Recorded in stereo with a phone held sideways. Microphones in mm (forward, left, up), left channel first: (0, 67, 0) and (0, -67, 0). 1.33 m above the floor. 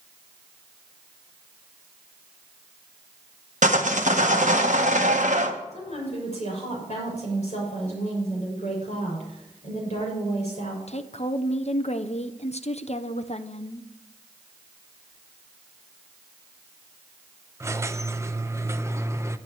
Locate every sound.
3.6 s sawing: 65° right (ahead or behind), 1.1 m
5.7 s a woman speaking: 55° left (ahead or behind), 6 m
10.9 s a woman speaking: 55° left (ahead or behind), 0.7 m
17.6 s a squeak: 20° right (ahead or behind), 0.5 m